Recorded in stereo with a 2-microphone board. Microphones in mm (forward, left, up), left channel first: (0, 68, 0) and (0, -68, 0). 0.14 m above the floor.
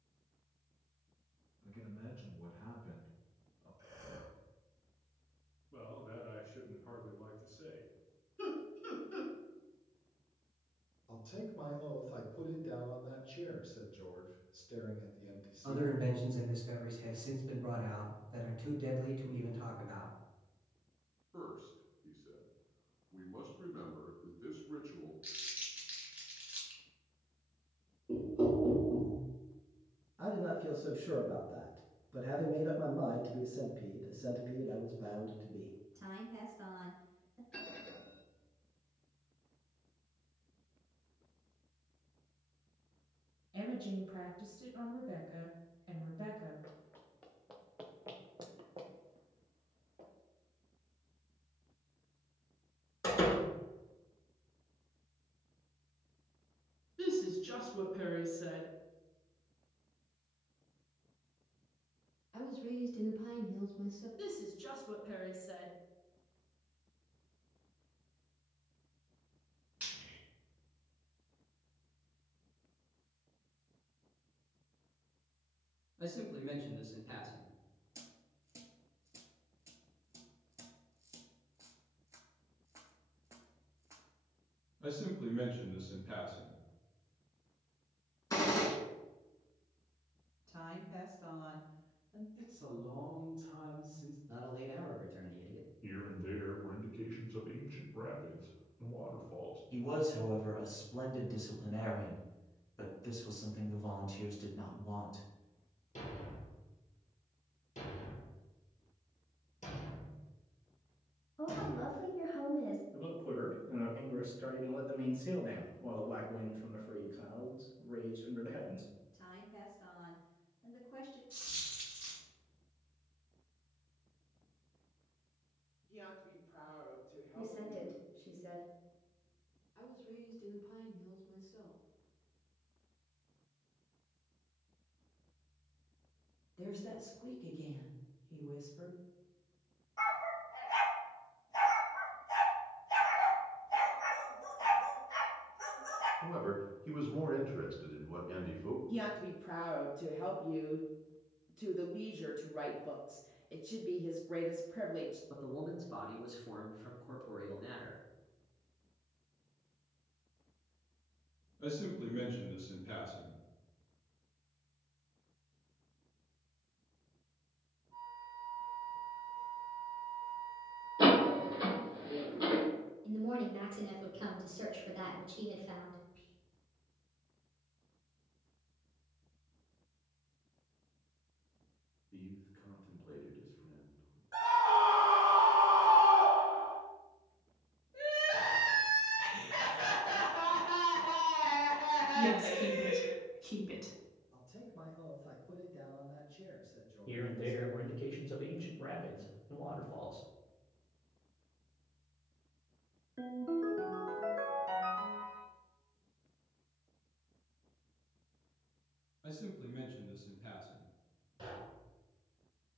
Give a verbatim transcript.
I can imagine what happened. Uh Well, that I shouldn't hardly like to say. I'll take my oath I put it down on that chair, said George, staring at the empty seat. Other inventions and discoveries have since been brought out that are too deadly to even talk about. First, he said, we must remember that this ritual. I did not feel so sure about that, but having made up my mind to be a centipede, a centipede I was bound to be. Time passed on. Emma Jane practiced it on Rebecca, and Rebecca This is just what Perry said. I was raised in the Pine Hills myself. This is just what Perry said. I simply mentioned this in passing. I simply mentioned this in passing. Time passed on. It's a long time since. Not a late hour, returned the idiot. Here and there were indications of ancient rapids and waterfalls. He was, however, a splendid disciplinarian, but this was something the volunteers did not want. Oh, how lovely your home is. It looked clear, uh, and we were starting to let the mainsail down, while the black wind from the frayed clouds raged under the heavens. Time passed on, and the question. He ought to be proud to help. We sent you. it, she said. I was raised in the Pine Hills myself. There's that squeak again, he whispered. However, he was more interested in what Andy Folk. He ought to be proud to help you to the leisure to write books. It should be his greatest privilege. But the woman's body was formed from corporeal matter. I simply mentioned this in passing. In the morning, Max and Ed would come to search for that which he had found. The youth contemplated his friend. Yes, keep it. Keep it. I'll take my oath I put it down on that chair, said George. Here and there were indications of ancient rapids and waterfalls. I simply mentioned this in passing.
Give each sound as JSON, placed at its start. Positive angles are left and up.
{"t": 1.6, "sound": "a man speaking", "side_deg": -10, "distance_m": 1.9}
{"t": 3.8, "sound": "breathing", "side_deg": -25, "distance_m": 1.2}
{"t": 5.7, "sound": "a man speaking", "side_deg": 20, "distance_m": 1.3}
{"t": 8.4, "sound": "laughter", "side_deg": 15, "distance_m": 1.5}
{"t": 11.1, "sound": "a man speaking", "side_deg": 40, "distance_m": 1.3}
{"t": 15.6, "sound": "a man speaking", "side_deg": -40, "distance_m": 1.7}
{"t": 21.3, "sound": "a man speaking", "side_deg": -25, "distance_m": 1.1}
{"t": 25.2, "sound": "crumpling", "side_deg": -10, "distance_m": 1.4}
{"t": 28.1, "sound": "knocking", "side_deg": -10, "distance_m": 1.1}
{"t": 30.2, "sound": "a man speaking", "side_deg": -15, "distance_m": 1.8}
{"t": 36.0, "sound": "a woman speaking", "side_deg": -25, "distance_m": 1.3}
{"t": 37.5, "sound": "a bell", "side_deg": 5, "distance_m": 0.8}
{"t": 43.5, "sound": "a woman speaking", "side_deg": -35, "distance_m": 2.0}
{"t": 46.6, "sound": "running footsteps", "side_deg": 20, "distance_m": 1.2}
{"t": 53.0, "sound": "a door slam", "side_deg": 25, "distance_m": 1.0}
{"t": 57.0, "sound": "a woman speaking", "side_deg": 0, "distance_m": 1.3}
{"t": 62.3, "sound": "a woman speaking", "side_deg": 40, "distance_m": 1.4}
{"t": 64.2, "sound": "a woman speaking", "side_deg": 0, "distance_m": 1.2}
{"t": 69.8, "sound": "frying", "side_deg": -10, "distance_m": 1.8}
{"t": 76.0, "sound": "a man speaking", "side_deg": -25, "distance_m": 1.2}
{"t": 78.0, "sound": "a dropped coin", "side_deg": -25, "distance_m": 0.5}
{"t": 84.8, "sound": "a man speaking", "side_deg": -10, "distance_m": 1.8}
{"t": 88.3, "sound": "a gunshot", "side_deg": 25, "distance_m": 1.0}
{"t": 90.5, "sound": "a woman speaking", "side_deg": -25, "distance_m": 1.3}
{"t": 92.3, "sound": "a man speaking", "side_deg": -35, "distance_m": 1.9}
{"t": 94.3, "sound": "a man speaking", "side_deg": -20, "distance_m": 1.7}
{"t": 95.8, "sound": "a man speaking", "side_deg": 10, "distance_m": 1.7}
{"t": 99.7, "sound": "a man speaking", "side_deg": 25, "distance_m": 1.5}
{"t": 106.0, "sound": "a thud", "side_deg": 65, "distance_m": 1.0}
{"t": 111.4, "sound": "a woman speaking", "side_deg": 30, "distance_m": 1.2}
{"t": 112.9, "sound": "a man speaking", "side_deg": -15, "distance_m": 1.8}
{"t": 119.1, "sound": "a woman speaking", "side_deg": 30, "distance_m": 1.4}
{"t": 121.3, "sound": "a dropped coin", "side_deg": -15, "distance_m": 1.9}
{"t": 125.9, "sound": "a woman speaking", "side_deg": 20, "distance_m": 1.9}
{"t": 127.3, "sound": "a woman speaking", "side_deg": 20, "distance_m": 1.6}
{"t": 129.8, "sound": "a woman speaking", "side_deg": 20, "distance_m": 1.3}
{"t": 136.6, "sound": "a woman speaking", "side_deg": 25, "distance_m": 1.7}
{"t": 140.0, "sound": "a dog barking", "side_deg": 30, "distance_m": 0.9}
{"t": 146.2, "sound": "a man speaking", "side_deg": -10, "distance_m": 1.3}
{"t": 148.9, "sound": "a woman speaking", "side_deg": -5, "distance_m": 1.6}
{"t": 155.3, "sound": "a man speaking", "side_deg": 0, "distance_m": 1.7}
{"t": 161.6, "sound": "a man speaking", "side_deg": 25, "distance_m": 2.0}
{"t": 167.9, "sound": "a flute", "side_deg": -30, "distance_m": 1.0}
{"t": 171.0, "sound": "a door slam", "side_deg": -30, "distance_m": 1.8}
{"t": 173.0, "sound": "a woman speaking", "side_deg": -45, "distance_m": 1.8}
{"t": 176.1, "sound": "whispering", "side_deg": 10, "distance_m": 1.3}
{"t": 182.1, "sound": "a man speaking", "side_deg": 20, "distance_m": 1.8}
{"t": 184.3, "sound": "a scream", "side_deg": -30, "distance_m": 1.1}
{"t": 187.9, "sound": "crying", "side_deg": 40, "distance_m": 1.5}
{"t": 192.2, "sound": "a woman speaking", "side_deg": 0, "distance_m": 1.1}
{"t": 194.3, "sound": "a man speaking", "side_deg": 30, "distance_m": 1.6}
{"t": 197.1, "sound": "a man speaking", "side_deg": 25, "distance_m": 2.0}
{"t": 203.2, "sound": "a ringtone", "side_deg": -25, "distance_m": 0.6}
{"t": 209.2, "sound": "a man speaking", "side_deg": 35, "distance_m": 1.6}
{"t": 211.4, "sound": "knocking", "side_deg": -40, "distance_m": 1.5}